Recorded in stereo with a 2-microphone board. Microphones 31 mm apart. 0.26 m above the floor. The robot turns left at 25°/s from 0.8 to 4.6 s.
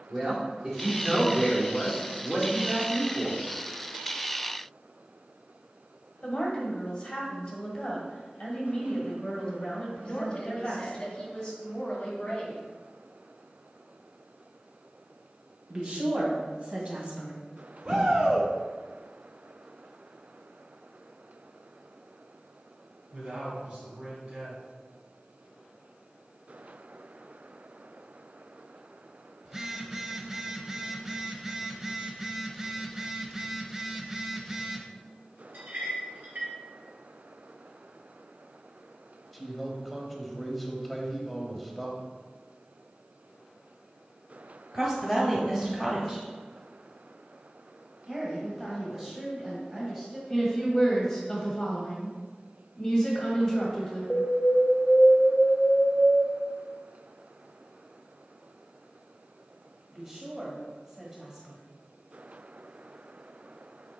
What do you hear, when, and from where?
0.1 s a man speaking: 135° right, 3 m; by 3.4 s 160° left, 3 m
6.2 s a woman speaking: 30° left (ahead or behind), 1.6 m
10.0 s a woman speaking: 30° left (ahead or behind), 2 m
15.7 s a woman speaking: 45° right (ahead or behind), 1.7 m
17.9 s a shout: 50° right (ahead or behind), 2 m
23.1 s a man speaking: 45° right (ahead or behind), 2.5 m
29.4 s a phone buzzing: 20° right (ahead or behind), 0.6 m
35.5 s a clink: 70° right (ahead or behind), 2.5 m
39.3 s a man speaking: centre (ahead or behind), 0.9 m
44.7 s a woman speaking: 5° right (ahead or behind), 1.2 m
48.1 s a woman speaking: 10° right (ahead or behind), 1.7 m
50.3 s a woman speaking: 15° left (ahead or behind), 1.2 m
54.1 s an alarm: 20° left (ahead or behind), 0.8 m
59.9 s a woman speaking: 20° right (ahead or behind), 1.5 m